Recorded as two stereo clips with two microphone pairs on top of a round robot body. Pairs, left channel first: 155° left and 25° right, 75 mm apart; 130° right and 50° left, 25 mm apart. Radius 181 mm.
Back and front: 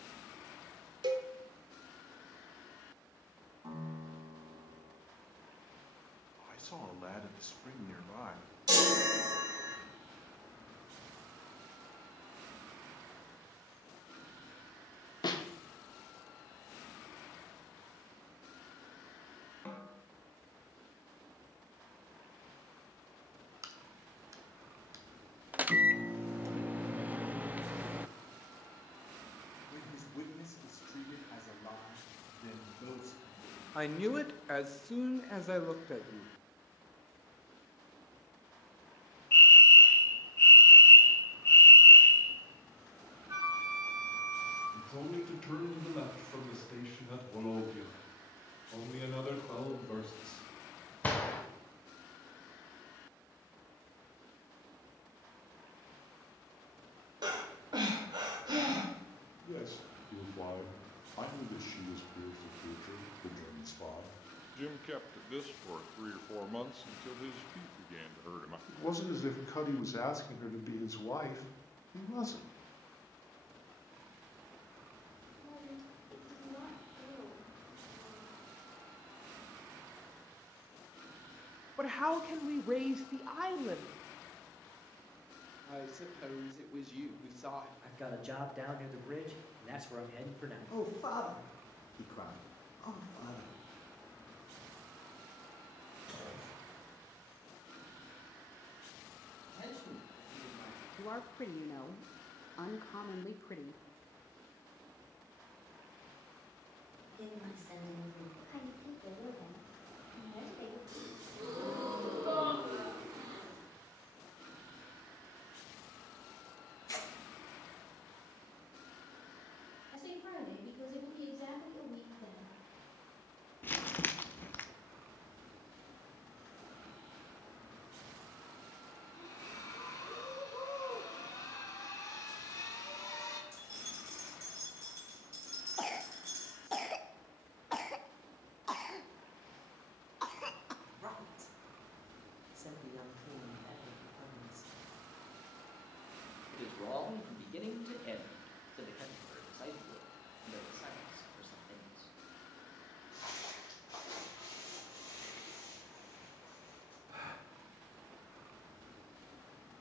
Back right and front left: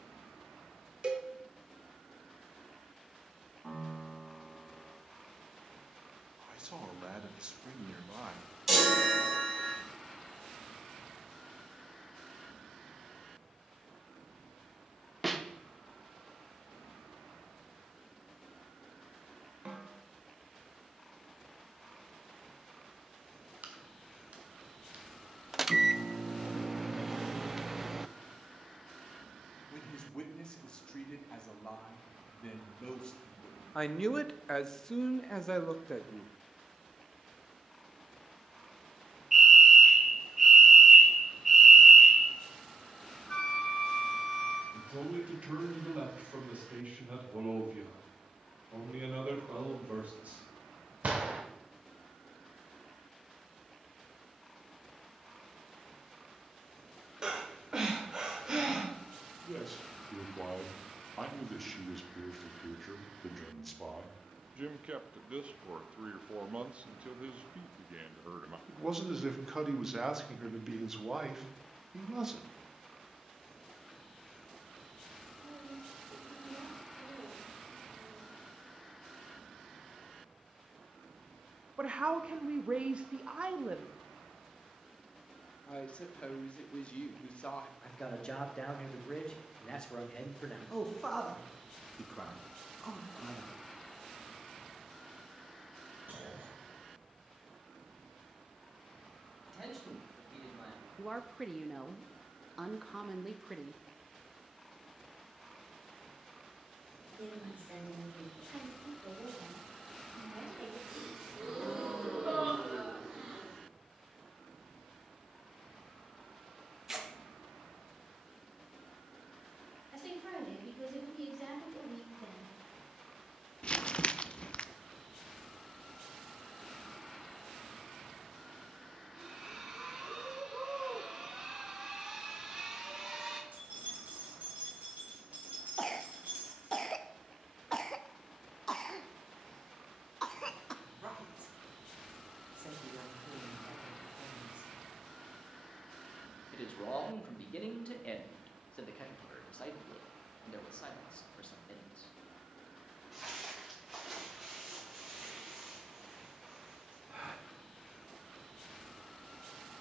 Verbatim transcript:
I saw a lad at the spring nearby. Witness is treated as a lie, then most people... I knew it as soon as I looked at you. It's only to turn to the left from the station at Volovia. Only another twelve versts. Yes, he replied. I knew that she was Pirsta Kircher, the German spy. Jim kept at this for three or four months until his feet began to hurt him. It wasn't as if Cuddy was asking her to be his wife. He wasn't. That is, it did not go as well. But how can we raise the island? I suppose it was you who saw him. I've got a job down near the bridge, and that's where I'm heading for now. Oh, Father, he cried. Oh, Father. Attention, repeated Myron. You are pretty, you know. Uncommonly pretty. They must send in food. What kind of people were they? And where did they get these? I say Friday because it will be exactly a week then. Right, said the young king with evident firmness. It is wrong from beginning to end, said the Kettenhooker decidedly, and there was silence for some minutes.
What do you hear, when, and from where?
1.0 s a cowbell: 5° right, 1.1 m
3.6 s a piano: 35° right, 4.5 m
6.4 s a man speaking: 90° left, 1.2 m
8.7 s a chime: 35° right, 3 m
15.2 s a snare drum: 145° left, 1.1 m
19.6 s a snare drum: 90° left, 1.4 m
23.6 s a crack: 20° left, 1.3 m
25.5 s a microwave: 45° right, 0.6 m
29.7 s a man speaking: 165° right, 1.9 m
33.8 s a man speaking: 110° right, 0.8 m
39.3 s a fire alarm: 145° left, 2.0 m
43.3 s a flute: 75° right, 2 m
44.7 s a man speaking: 75° left, 3 m
51.0 s a gunshot: 85° left, 1.3 m
57.2 s breathing: 15° right, 1.7 m
59.4 s a man speaking: 155° left, 1.7 m
64.6 s a man speaking: 55° left, 0.8 m
68.7 s a man speaking: 130° left, 1.3 m
75.4 s a woman speaking: 60° left, 2.5 m
81.8 s a woman speaking: 40° left, 0.7 m
85.7 s a woman speaking: 105° right, 1.2 m
87.8 s a man speaking: 95° right, 1.9 m
90.7 s a man speaking: 160° left, 1.5 m
96.1 s a clunk: 55° left, 4.5 m
99.5 s a man speaking: 145° left, 4 m
101.0 s a woman speaking: 155° left, 0.7 m
107.0 s a woman speaking: 45° left, 4.5 m
108.4 s a woman speaking: 105° left, 3 m
110.9 s a gasp: 10° right, 4 m
116.9 s tearing paper: 130° left, 1.7 m
119.9 s a woman speaking: 135° left, 3.5 m
123.6 s crumpling: 145° right, 0.6 m
129.1 s a splash: 120° left, 1.6 m
133.5 s keys jangling: 30° left, 4 m
135.8 s a cough: 110° right, 0.8 m
140.8 s a woman speaking: 15° left, 2 m
146.5 s a man speaking: 130° right, 1.5 m
153.1 s footsteps: 135° left, 4.5 m; by 157.0 s 90° left, 1.9 m
157.1 s a gasp: 20° left, 2.5 m